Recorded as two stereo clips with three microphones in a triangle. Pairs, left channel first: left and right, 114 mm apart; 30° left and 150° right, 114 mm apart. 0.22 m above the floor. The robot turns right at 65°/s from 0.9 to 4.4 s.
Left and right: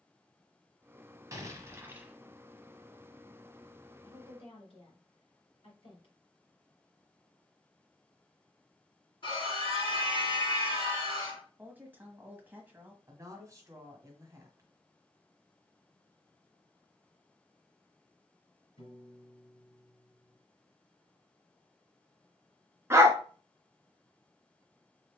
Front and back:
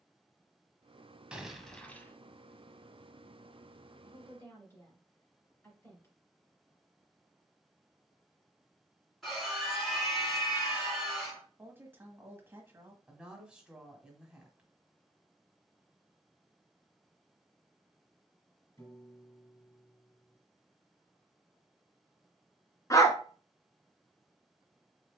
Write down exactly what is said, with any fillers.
We'll go down again, I think. Hold your tongue, old catch-all. A knot of straw in the hat.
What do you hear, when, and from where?
1.3 s an explosion: 75° right, 0.8 m; by 2.2 s 20° right, 0.8 m
4.0 s a woman speaking: 70° left, 3 m; by 6.1 s 95° left, 3 m
9.2 s a scream: 120° left, 2.5 m
11.6 s a woman speaking: 130° right, 1.3 m
13.1 s a woman speaking: 80° right, 1.5 m
18.8 s a piano: 85° left, 3 m
22.9 s a dog barking: 30° right, 0.7 m